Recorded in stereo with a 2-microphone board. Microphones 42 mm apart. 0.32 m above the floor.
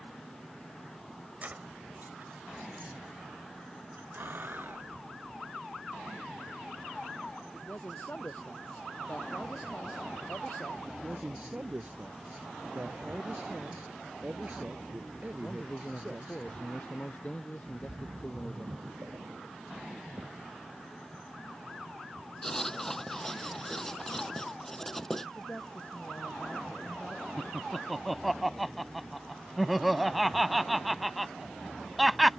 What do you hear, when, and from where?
1.4 s keys jangling: 40° right (ahead or behind); by 7.4 s 55° right (ahead or behind)
7.5 s a man speaking: 45° left (ahead or behind)
10.8 s a man speaking: 35° right (ahead or behind)
15.4 s a man speaking: 35° left (ahead or behind)
17.7 s a splash: 75° right (ahead or behind)
22.4 s writing: 10° left (ahead or behind)
25.4 s a woman speaking: 45° left (ahead or behind)
27.4 s laughter: centre (ahead or behind)